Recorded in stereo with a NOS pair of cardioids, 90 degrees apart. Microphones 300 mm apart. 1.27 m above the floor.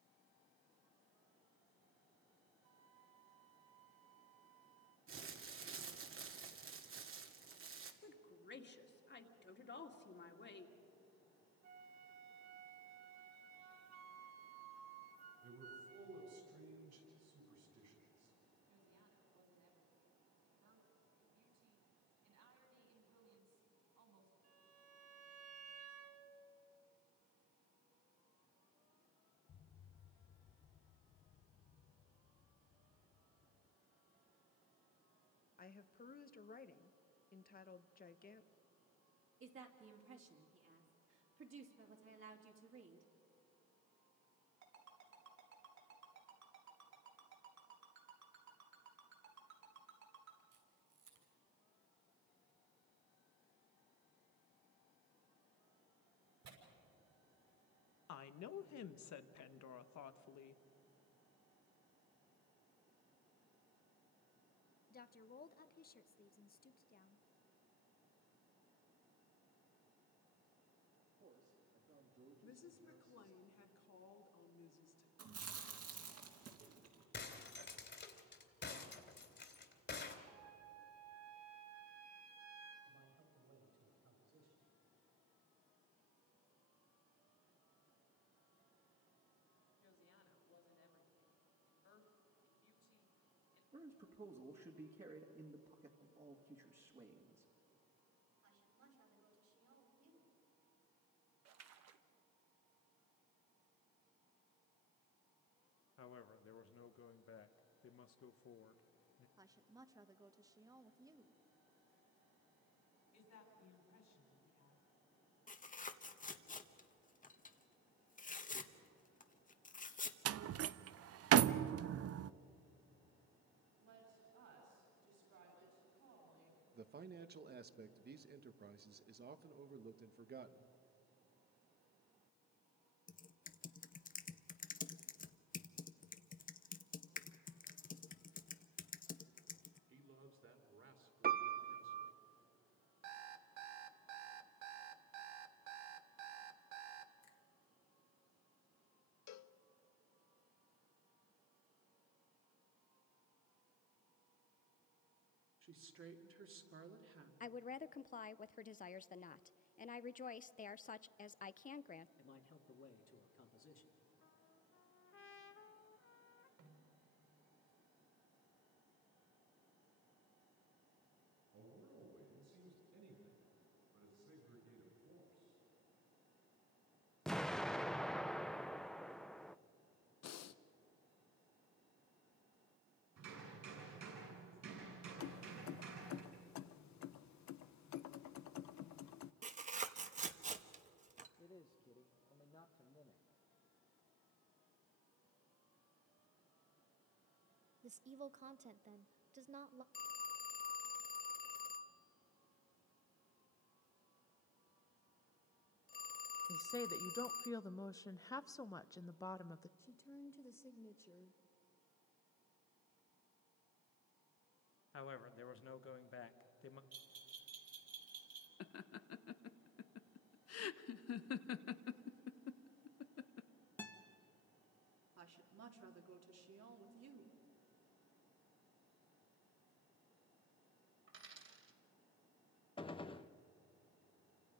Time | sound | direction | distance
2.6 | a flute | 55° right | 5 m
5.1 | crumpling | 45° right | 2.5 m
8.0 | a woman speaking | 35° left | 2.5 m
11.6 | a flute | 60° right | 4 m
15.4 | a man speaking | 65° right | 7.5 m
18.7 | a woman speaking | 65° right | 8.5 m
24.4 | a violin | 60° right | 6.5 m
29.5 | an explosion | 45° left | 0.7 m
35.6 | a woman speaking | 30° left | 1.0 m
39.4 | a woman speaking | 45° right | 3 m
44.6 | a ringtone | 65° right | 5 m
50.5 | a camera shutter | 60° right | 6.5 m
56.4 | tearing paper | 65° right | 6.5 m
58.1 | a woman speaking | 70° left | 1.2 m
64.9 | a woman speaking | 30° left | 1.0 m
71.0 | a man speaking | 45° right | 3 m
72.4 | a woman speaking | 60° left | 2 m
75.2 | chewing | 55° right | 3.5 m
77.1 | breaking glass | 40° left | 2.5 m
80.3 | a trumpet | 65° right | 6.5 m
82.8 | a man speaking | 60° right | 6 m
89.8 | a woman speaking | 55° left | 3 m
93.7 | a man speaking | 25° right | 2 m
98.4 | a woman speaking | 65° right | 6.5 m
101.5 | a splash | 60° right | 1.4 m
106.0 | a man speaking | 50° left | 0.9 m
109.4 | a woman speaking | 10° right | 1.3 m
113.1 | a woman speaking | 60° left | 3.5 m
115.5 | tearing paper | 25° left | 1.4 m
120.2 | a door slam | 55° right | 0.6 m
123.8 | a woman speaking | 65° right | 8.5 m
126.7 | a man speaking | 35° right | 1.3 m
133.1 | typing on a keyboard | 30° left | 0.7 m
139.9 | a man speaking | 40° right | 3.5 m
141.2 | a piano | 30° right | 0.9 m
143.0 | an alarm clock | 65° right | 1.4 m
147.2 | a finger snap | 60° left | 2 m
149.3 | a cowbell | 65° left | 0.7 m
155.6 | a woman speaking | 45° right | 2.5 m
157.4 | a woman speaking | 30° left | 0.6 m
162.2 | a man speaking | 45° left | 1.9 m
164.2 | a trumpet | 45° left | 1.6 m
166.6 | a snare drum | 60° right | 6 m
171.5 | a man speaking | 60° right | 7 m
177.3 | an explosion | straight ahead | 0.6 m
180.2 | breathing | 60° left | 0.9 m
183.2 | hammering | 65° right | 9.5 m
185.2 | keys jangling | 70° left | 0.6 m
189.4 | tearing paper | 25° right | 1.2 m
191.4 | a man speaking | 20° left | 1.2 m
197.8 | a woman speaking | 25° right | 0.6 m
199.9 | a phone ringing | 30° left | 0.6 m
206.5 | a woman speaking | 10° left | 0.5 m
209.8 | a woman speaking | 10° left | 1.3 m
214.9 | a man speaking | 45° left | 1.1 m
216.9 | a bell | 55° right | 3 m
218.6 | laughter | 55° left | 0.9 m
223.8 | a guitar | 5° left | 1.7 m
225.2 | a woman speaking | 55° right | 3 m
231.1 | a dropped coin | 45° right | 2.5 m
232.8 | a gunshot | 15° left | 0.8 m